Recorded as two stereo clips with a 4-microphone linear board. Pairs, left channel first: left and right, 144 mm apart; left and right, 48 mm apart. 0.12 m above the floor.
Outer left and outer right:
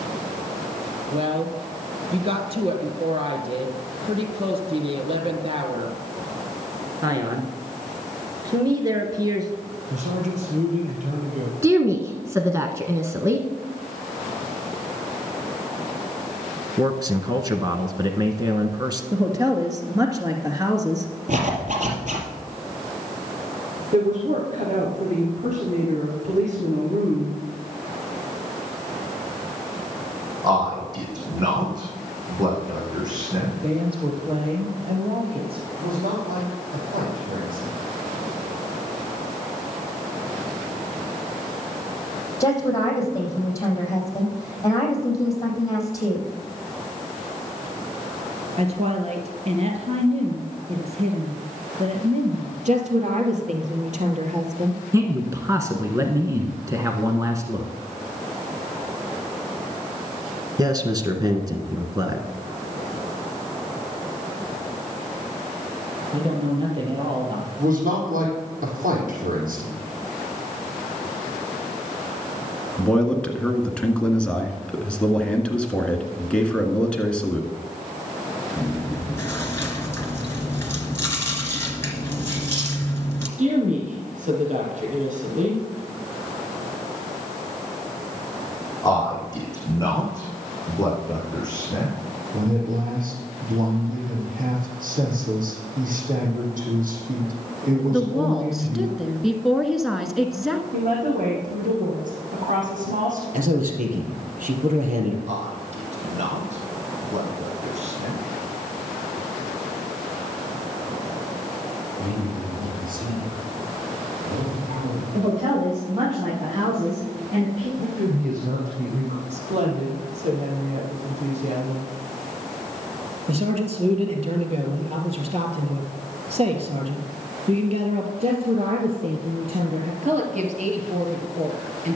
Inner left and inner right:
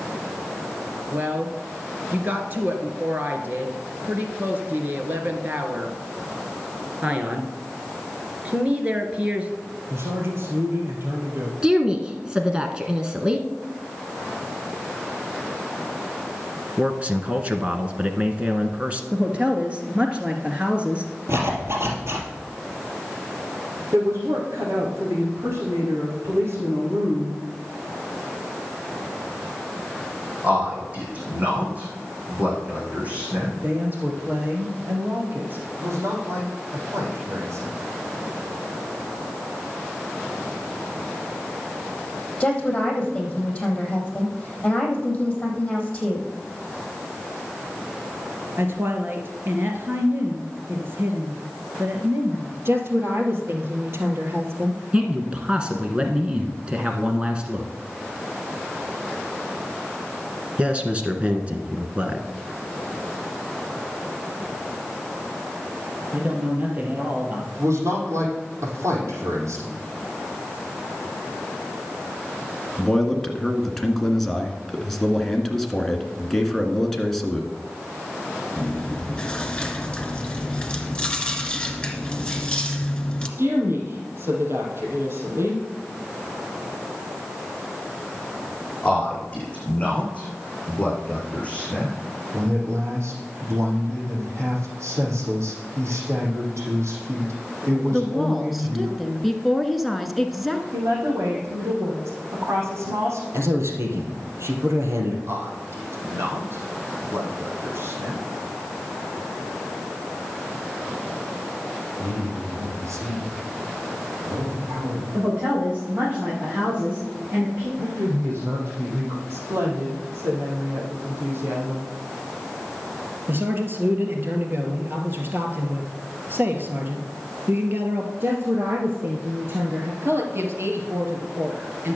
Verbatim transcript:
Well, you got to it before I did, pretty close to the eleventh hour. Ion. To me, there appears... The sergeant's moving to turn to go. Dear me, said the doctor innocently. Works in culture bottles, but it may fail in person. The hotel is much like the houses. There was work cut out for the impersonator of Policeman O'Roon. I did not. What understand? Bands were playing and rockets. It was not like a flight, Harrison. Just what I was thinking, returned her husband, and I was thinking something else too. At twilight, and at high noon, it is hidden, but at midnight. Just what I was thinking, returned her husband. Can't you possibly let me in to have one last look? Yes, Mister Pennington, he replied. I don't know nothing at all about it. It was not like a fight, for instance. The boy looked at her with a twinkle in his eye, put his little hand to his forehead, and gave her a military salute. Dear me, said the doctor innocently. I did not. What understand? When at last, blinded and half senseless, he staggered to his feet. It was the wall stood there before his eyes, exactly. He led the way through the woods, across a small street. As I was speaking, she put her hand in. I did not. What understand? The hotel is much like the houses, and the people who is not too weak. Splendid, said Henriette with enthusiasm. The sergeant saluted and turned to go when Officer Stockton. Say, Sergeant, will you gather up? Just what I was thinking, returned her. Cullet gives eighty-four to the fort.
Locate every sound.
1.1 s a woman speaking: 40° right (ahead or behind), 2.0 m
7.0 s a man speaking: 25° right (ahead or behind), 1.9 m
9.9 s a man speaking: 60° right (ahead or behind), 2.5 m
11.6 s a woman speaking: 20° right (ahead or behind), 1.1 m
16.8 s a man speaking: 30° right (ahead or behind), 1.3 m
19.1 s a woman speaking: 25° right (ahead or behind), 2 m
21.3 s a zipper: 60° right (ahead or behind), 3 m
23.9 s a woman speaking: 55° right (ahead or behind), 5 m
30.4 s a man speaking: 30° right (ahead or behind), 6.5 m
33.6 s a woman speaking: 40° right (ahead or behind), 4 m
35.8 s a man speaking: 75° right (ahead or behind), 5 m
42.4 s a woman speaking: 25° left (ahead or behind), 4 m
48.6 s a woman speaking: 50° right (ahead or behind), 2.5 m
52.6 s a woman speaking: 55° right (ahead or behind), 2.5 m
54.9 s a man speaking: 20° right (ahead or behind), 1.4 m
60.6 s a man speaking: 25° right (ahead or behind), 1.6 m
66.1 s a man speaking: 35° right (ahead or behind), 4 m
67.6 s a man speaking: 75° right (ahead or behind), 5 m
72.8 s a man speaking: 10° left (ahead or behind), 1.9 m
78.6 s chewing: 20° left (ahead or behind), 2.0 m
83.4 s a woman speaking: 60° right (ahead or behind), 4.5 m
88.8 s a man speaking: 25° left (ahead or behind), 6.5 m
92.3 s a man speaking: 75° right (ahead or behind), 5.5 m
97.9 s a woman speaking: centre (ahead or behind), 1.2 m
100.7 s a woman speaking: 65° right (ahead or behind), 5 m
103.3 s a man speaking: 70° right (ahead or behind), 3 m
105.2 s a man speaking: 50° right (ahead or behind), 4 m
112.0 s a man speaking: 75° right (ahead or behind), 6 m
115.1 s a woman speaking: 25° right (ahead or behind), 7 m
117.8 s a man speaking: 70° right (ahead or behind), 4 m
119.3 s a woman speaking: 50° right (ahead or behind), 4 m
123.3 s a man speaking: 45° right (ahead or behind), 2 m
128.2 s a woman speaking: 50° right (ahead or behind), 1.9 m
130.0 s a woman speaking: 55° right (ahead or behind), 3 m